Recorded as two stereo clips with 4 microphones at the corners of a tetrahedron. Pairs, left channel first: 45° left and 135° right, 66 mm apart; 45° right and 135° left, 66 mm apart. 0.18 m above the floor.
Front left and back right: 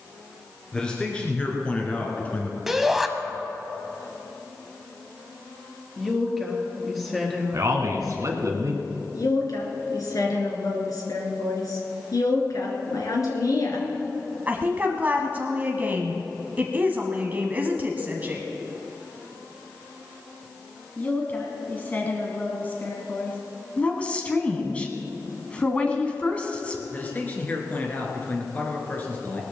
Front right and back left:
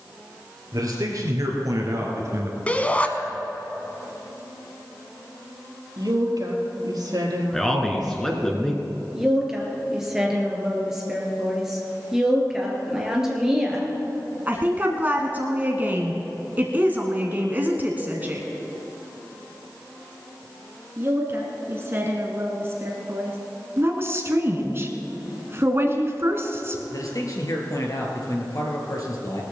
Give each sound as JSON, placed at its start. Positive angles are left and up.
{"t": 0.7, "sound": "a man speaking", "azimuth_deg": 120, "distance_m": 3.5}
{"t": 2.7, "sound": "a shout", "azimuth_deg": -60, "distance_m": 1.1}
{"t": 6.0, "sound": "a woman speaking", "azimuth_deg": 130, "distance_m": 4.0}
{"t": 7.5, "sound": "a man speaking", "azimuth_deg": -125, "distance_m": 2.0}
{"t": 9.1, "sound": "a woman speaking", "azimuth_deg": 50, "distance_m": 3.5}
{"t": 14.5, "sound": "a woman speaking", "azimuth_deg": 180, "distance_m": 1.3}
{"t": 21.0, "sound": "a woman speaking", "azimuth_deg": 95, "distance_m": 1.9}
{"t": 23.8, "sound": "a woman speaking", "azimuth_deg": 105, "distance_m": 1.8}
{"t": 26.9, "sound": "a man speaking", "azimuth_deg": -15, "distance_m": 3.0}